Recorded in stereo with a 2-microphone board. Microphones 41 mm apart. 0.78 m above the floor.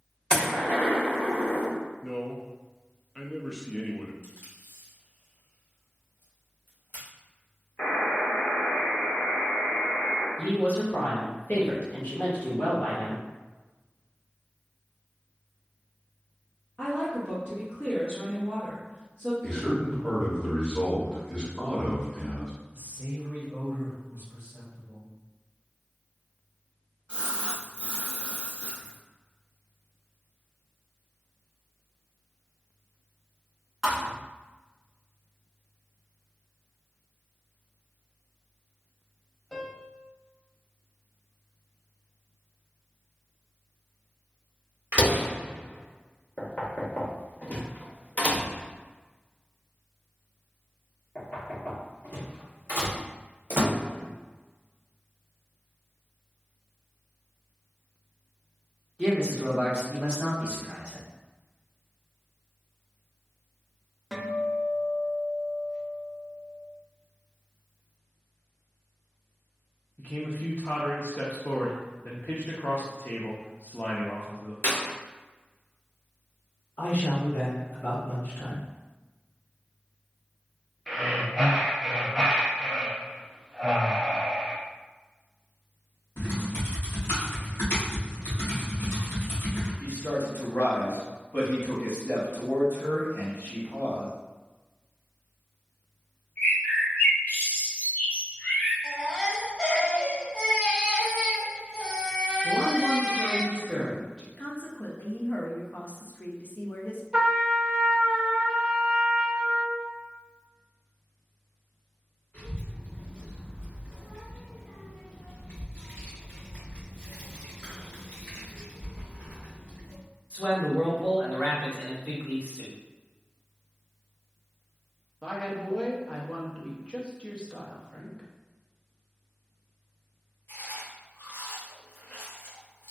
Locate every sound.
0.3 s a gunshot: 30° left (ahead or behind), 1.7 m
2.0 s a man speaking: 15° left (ahead or behind), 0.6 m
4.2 s tape being pulled: 50° left (ahead or behind), 1.8 m
7.8 s a buzzer: 35° left (ahead or behind), 1.0 m
10.4 s a woman speaking: 40° left (ahead or behind), 1.1 m
16.8 s a woman speaking: 30° left (ahead or behind), 1.1 m
19.4 s a man speaking: 15° left (ahead or behind), 1.7 m
22.7 s a man speaking: 40° right (ahead or behind), 0.8 m
27.1 s a splash: 25° right (ahead or behind), 1.1 m
33.8 s a thud: 10° right (ahead or behind), 1.0 m
39.5 s a piano: 15° left (ahead or behind), 0.8 m
44.9 s a door slam: 35° right (ahead or behind), 1.2 m
46.4 s knocking: 35° left (ahead or behind), 0.6 m
51.1 s knocking: 50° left (ahead or behind), 1.2 m
53.5 s a door slam: 55° right (ahead or behind), 0.9 m
59.0 s a man speaking: 25° right (ahead or behind), 1.2 m
64.1 s a guitar: centre (ahead or behind), 0.6 m
70.0 s a man speaking: 45° left (ahead or behind), 0.5 m
74.6 s a clap: 55° left (ahead or behind), 0.9 m
76.8 s a man speaking: 50° left (ahead or behind), 1.7 m
80.9 s breathing: centre (ahead or behind), 0.6 m
86.2 s typing on a keyboard: 60° left (ahead or behind), 1.6 m
89.8 s a man speaking: 50° left (ahead or behind), 1.0 m
96.4 s a bird: 45° left (ahead or behind), 1.4 m
98.8 s a baby crying: 15° left (ahead or behind), 0.9 m
102.4 s a woman speaking: 10° left (ahead or behind), 1.1 m
104.4 s a woman speaking: 50° left (ahead or behind), 0.6 m
107.1 s a trumpet: 20° right (ahead or behind), 0.7 m
112.3 s a child speaking: 35° left (ahead or behind), 1.8 m
119.0 s a sliding door: centre (ahead or behind), 1.7 m
120.3 s a man speaking: 35° left (ahead or behind), 1.6 m
125.2 s a woman speaking: 25° left (ahead or behind), 0.8 m
130.5 s chewing: 70° left (ahead or behind), 1.2 m